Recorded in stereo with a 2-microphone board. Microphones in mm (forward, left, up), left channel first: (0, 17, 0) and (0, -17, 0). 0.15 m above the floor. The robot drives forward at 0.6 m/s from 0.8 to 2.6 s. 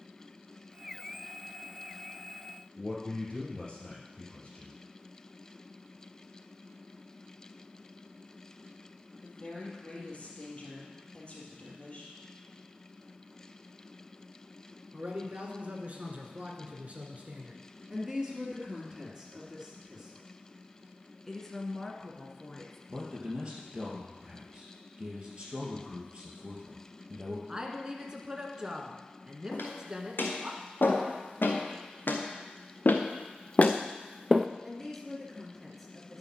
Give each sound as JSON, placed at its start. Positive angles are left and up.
{"t": 2.8, "sound": "a man speaking", "side_deg": 30, "distance_m": 3.0}
{"t": 9.2, "sound": "a woman speaking", "side_deg": 35, "distance_m": 4.0}
{"t": 14.9, "sound": "a man speaking", "side_deg": -45, "distance_m": 1.9}
{"t": 17.9, "sound": "a woman speaking", "side_deg": -15, "distance_m": 2.5}
{"t": 21.3, "sound": "a woman speaking", "side_deg": 10, "distance_m": 1.8}
{"t": 22.9, "sound": "a man speaking", "side_deg": -30, "distance_m": 2.5}
{"t": 27.5, "sound": "a woman speaking", "side_deg": -25, "distance_m": 1.4}
{"t": 29.5, "sound": "footsteps", "side_deg": 90, "distance_m": 4.0}
{"t": 34.6, "sound": "a woman speaking", "side_deg": 0, "distance_m": 3.0}